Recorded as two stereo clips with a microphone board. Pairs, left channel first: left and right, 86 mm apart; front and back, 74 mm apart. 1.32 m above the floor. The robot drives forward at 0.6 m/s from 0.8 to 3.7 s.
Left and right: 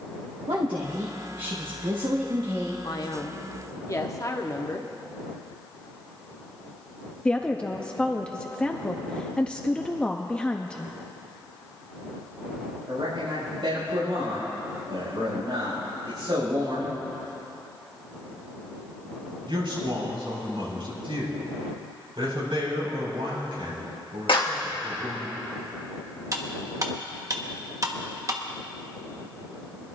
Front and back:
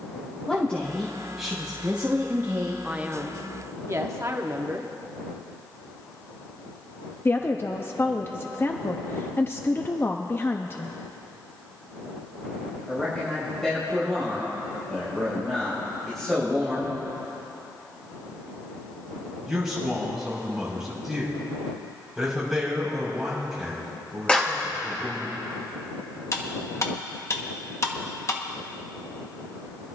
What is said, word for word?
One day, she was busily engaged. I, um, yes, I remember. The other dogs followed his example and scooted along behind him. I reckon I'd better put on, but I'd rather not. It's so warm. Your swans are the mothers of deer. But if a bear or a wildcat or a cat are born,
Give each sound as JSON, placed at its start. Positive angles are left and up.
{"t": 0.5, "sound": "a woman speaking", "azimuth_deg": -80, "distance_m": 1.2}
{"t": 2.8, "sound": "a man speaking", "azimuth_deg": 105, "distance_m": 0.8}
{"t": 7.2, "sound": "a woman speaking", "azimuth_deg": 25, "distance_m": 0.5}
{"t": 12.9, "sound": "a man speaking", "azimuth_deg": -85, "distance_m": 5.5}
{"t": 19.5, "sound": "a man speaking", "azimuth_deg": -95, "distance_m": 4.5}
{"t": 24.3, "sound": "a clap", "azimuth_deg": 75, "distance_m": 1.6}
{"t": 26.3, "sound": "cutlery clinking", "azimuth_deg": -45, "distance_m": 1.1}